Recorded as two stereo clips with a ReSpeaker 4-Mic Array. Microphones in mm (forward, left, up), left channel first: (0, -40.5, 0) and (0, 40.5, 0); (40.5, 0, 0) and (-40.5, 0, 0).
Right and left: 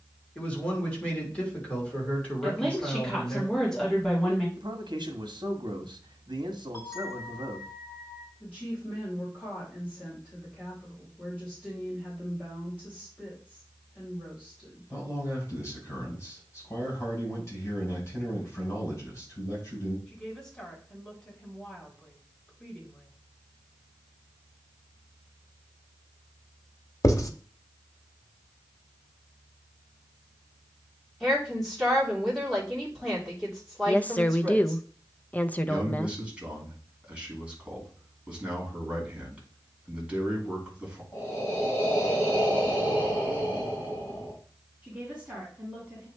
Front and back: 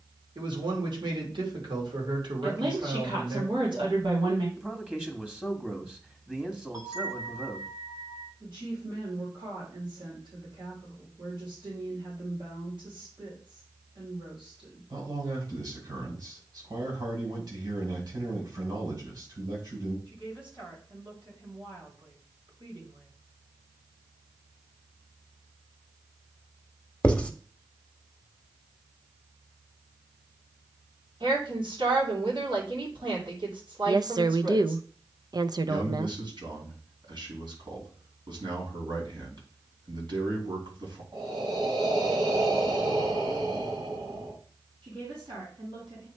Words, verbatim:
It was one which made it difficult for her to At length she reconcile her caught some memory. words uttered by one man. The provocation was so gross, the insult so unprovoked. The chief men were caught and sent to the capital, where Justinian had them bound to spits and roasted. Not long after this occurrence, Squire Hardy went to hear an itinerant phrenologist who lectured in. She gave a start and looked at him wildly, pleadingly. Hair can starve and wither like any plant that gets its life yes, from sir, its roots. Yes, sir, we do, answered Young old Beth. Missus John, as she was called, was now her right hand, and the dairy work of the farm. She gave a start and looked at him.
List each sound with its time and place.
0.3 s a man speaking: 165° right, 3 m
2.4 s a woman speaking: 175° right, 2 m
4.6 s a man speaking: 100° left, 1.6 m
6.7 s a bell: 140° right, 1.3 m
8.4 s a woman speaking: 165° right, 3 m
14.9 s a man speaking: 145° right, 4 m
20.1 s a woman speaking: 170° right, 5 m
27.0 s writing: 70° right, 1.0 m
31.2 s a woman speaking: straight behind, 2.5 m
33.9 s a woman speaking: 160° right, 0.5 m
35.7 s a man speaking: 170° left, 2.5 m
41.1 s breathing: 145° right, 4 m
44.8 s a woman speaking: 165° left, 2.5 m